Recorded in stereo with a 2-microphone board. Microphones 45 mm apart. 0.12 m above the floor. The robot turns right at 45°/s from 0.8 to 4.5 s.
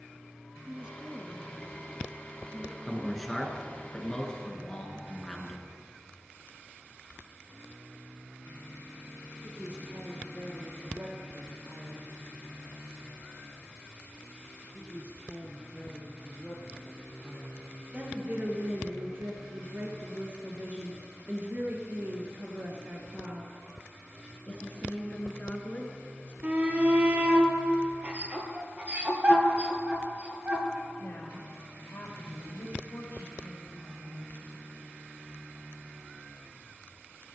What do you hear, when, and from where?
0.7 s a woman speaking: 20° right (ahead or behind), 1.1 m; by 3.9 s 5° left (ahead or behind), 1.1 m
2.9 s a man speaking: 5° right (ahead or behind), 1.7 m; by 5.6 s 20° left (ahead or behind), 1.7 m
9.4 s a woman speaking: 55° right (ahead or behind), 5 m
14.7 s a woman speaking: 30° left (ahead or behind), 2.5 m
17.9 s a woman speaking: 45° right (ahead or behind), 2 m
24.5 s a woman speaking: 30° left (ahead or behind), 1.5 m
26.4 s a shout: 35° right (ahead or behind), 2 m
31.0 s a woman speaking: 60° left (ahead or behind), 4.5 m